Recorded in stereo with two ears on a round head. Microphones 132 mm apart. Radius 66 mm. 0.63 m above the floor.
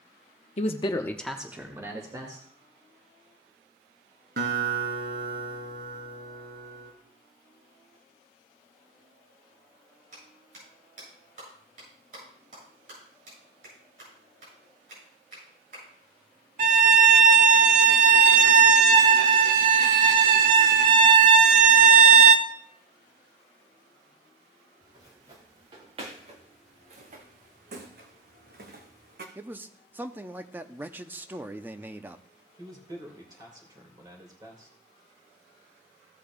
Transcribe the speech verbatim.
He was bitterly taciturn when at his best. It was something like that wretched story they made up. He was bitterly taciturn when at his best.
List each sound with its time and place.
0.6 s a man speaking: 45° left (ahead or behind), 0.9 m; by 2.4 s 30° right (ahead or behind), 2 m
4.4 s a guitar: 75° right (ahead or behind), 3 m
10.1 s a clap: 60° right (ahead or behind), 7 m
16.6 s a violin: 55° right (ahead or behind), 1.0 m
24.8 s footsteps: 30° right (ahead or behind), 3 m; by 29.2 s 65° right (ahead or behind), 1.9 m
29.4 s a man speaking: 15° right (ahead or behind), 0.6 m
32.6 s a man speaking: 25° right (ahead or behind), 3 m